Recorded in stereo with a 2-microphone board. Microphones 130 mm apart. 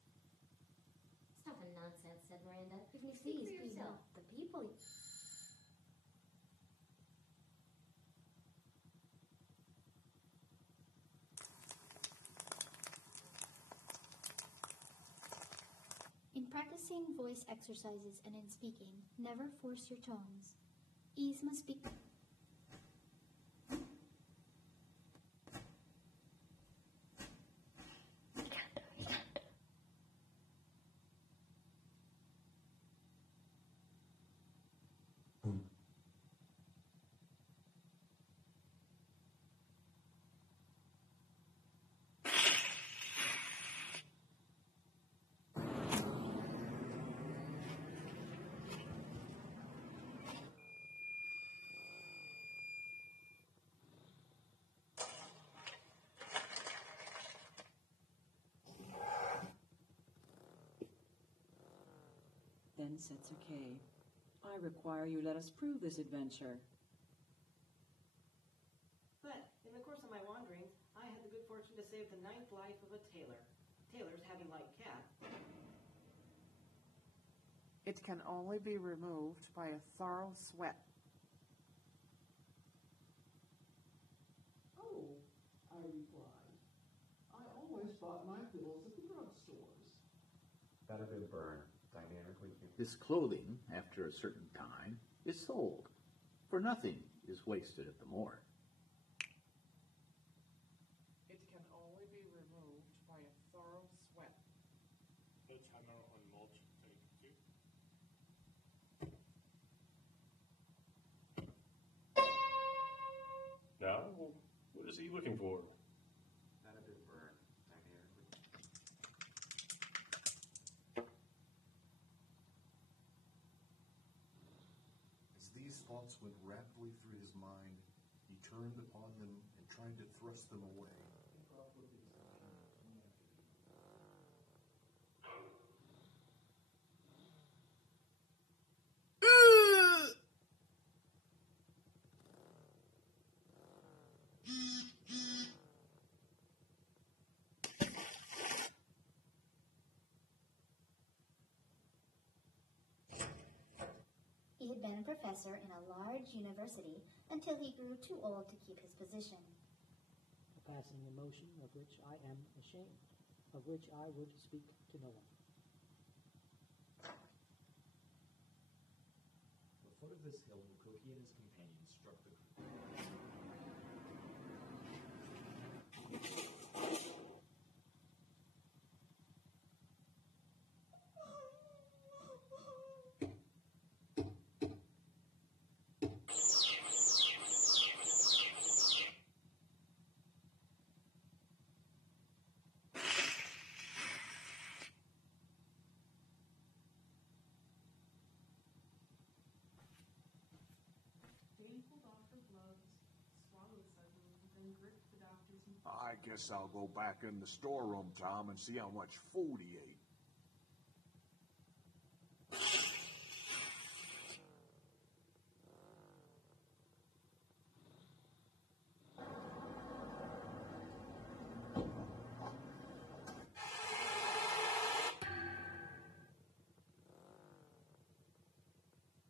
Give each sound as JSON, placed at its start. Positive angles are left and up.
{"t": 1.4, "sound": "a woman speaking", "side_deg": -30, "distance_m": 10.0}
{"t": 2.9, "sound": "a woman speaking", "side_deg": -30, "distance_m": 4.5}
{"t": 4.8, "sound": "a doorbell", "side_deg": -35, "distance_m": 8.5}
{"t": 11.4, "sound": "frying", "side_deg": 15, "distance_m": 0.6}
{"t": 16.4, "sound": "a woman speaking", "side_deg": -40, "distance_m": 1.6}
{"t": 21.8, "sound": "a whoosh", "side_deg": -20, "distance_m": 1.5}
{"t": 28.4, "sound": "whispering", "side_deg": -20, "distance_m": 1.2}
{"t": 35.4, "sound": "breathing", "side_deg": -5, "distance_m": 2.5}
{"t": 42.2, "sound": "laughter", "side_deg": 10, "distance_m": 0.6}
{"t": 45.6, "sound": "footsteps", "side_deg": 20, "distance_m": 0.9}
{"t": 50.6, "sound": "a flute", "side_deg": 60, "distance_m": 1.0}
{"t": 55.0, "sound": "knocking", "side_deg": -15, "distance_m": 1.3}
{"t": 58.7, "sound": "a cat meowing", "side_deg": 60, "distance_m": 0.8}
{"t": 60.8, "sound": "a zipper", "side_deg": -65, "distance_m": 0.6}
{"t": 62.8, "sound": "a woman speaking", "side_deg": -45, "distance_m": 1.6}
{"t": 69.2, "sound": "a man speaking", "side_deg": -15, "distance_m": 8.5}
{"t": 75.2, "sound": "an explosion", "side_deg": -55, "distance_m": 6.0}
{"t": 77.9, "sound": "a woman speaking", "side_deg": -20, "distance_m": 0.8}
{"t": 84.8, "sound": "a woman speaking", "side_deg": -10, "distance_m": 7.0}
{"t": 90.9, "sound": "a man speaking", "side_deg": -20, "distance_m": 4.0}
{"t": 92.8, "sound": "a man speaking", "side_deg": 25, "distance_m": 1.0}
{"t": 99.2, "sound": "a finger snap", "side_deg": 5, "distance_m": 0.6}
{"t": 101.3, "sound": "a woman speaking", "side_deg": -70, "distance_m": 2.0}
{"t": 105.5, "sound": "hammering", "side_deg": 85, "distance_m": 2.0}
{"t": 112.2, "sound": "a piano", "side_deg": -60, "distance_m": 4.0}
{"t": 113.8, "sound": "a man speaking", "side_deg": 70, "distance_m": 1.9}
{"t": 116.6, "sound": "a man speaking", "side_deg": -15, "distance_m": 8.0}
{"t": 118.3, "sound": "a crack", "side_deg": 80, "distance_m": 1.6}
{"t": 121.0, "sound": "a thud", "side_deg": -65, "distance_m": 1.3}
{"t": 125.3, "sound": "a man speaking", "side_deg": -25, "distance_m": 3.5}
{"t": 131.3, "sound": "a man speaking", "side_deg": -55, "distance_m": 9.0}
{"t": 135.2, "sound": "a clunk", "side_deg": -60, "distance_m": 4.0}
{"t": 139.2, "sound": "a scream", "side_deg": 30, "distance_m": 0.7}
{"t": 144.4, "sound": "a phone buzzing", "side_deg": -80, "distance_m": 5.5}
{"t": 147.6, "sound": "a splash", "side_deg": 75, "distance_m": 0.5}
{"t": 153.1, "sound": "a cupboard door", "side_deg": -75, "distance_m": 0.7}
{"t": 154.6, "sound": "a woman speaking", "side_deg": -35, "distance_m": 2.5}
{"t": 160.6, "sound": "a man speaking", "side_deg": 40, "distance_m": 1.0}
{"t": 167.0, "sound": "a microwave", "side_deg": 20, "distance_m": 0.8}
{"t": 169.8, "sound": "a man speaking", "side_deg": -75, "distance_m": 7.5}
{"t": 172.6, "sound": "footsteps", "side_deg": -75, "distance_m": 5.5}
{"t": 175.9, "sound": "a splash", "side_deg": 55, "distance_m": 0.6}
{"t": 180.9, "sound": "crying", "side_deg": -55, "distance_m": 5.0}
{"t": 183.2, "sound": "a thud", "side_deg": -85, "distance_m": 4.0}
{"t": 186.3, "sound": "an alarm", "side_deg": -50, "distance_m": 1.6}
{"t": 192.9, "sound": "laughter", "side_deg": -5, "distance_m": 0.6}
{"t": 199.8, "sound": "footsteps", "side_deg": 0, "distance_m": 3.0}
{"t": 201.6, "sound": "a woman speaking", "side_deg": -25, "distance_m": 8.5}
{"t": 205.8, "sound": "a man speaking", "side_deg": -30, "distance_m": 1.0}
{"t": 212.5, "sound": "laughter", "side_deg": 40, "distance_m": 1.2}
{"t": 219.2, "sound": "a door slam", "side_deg": 25, "distance_m": 3.0}
{"t": 223.6, "sound": "a drill", "side_deg": 20, "distance_m": 3.5}
{"t": 225.2, "sound": "a thud", "side_deg": -45, "distance_m": 1.4}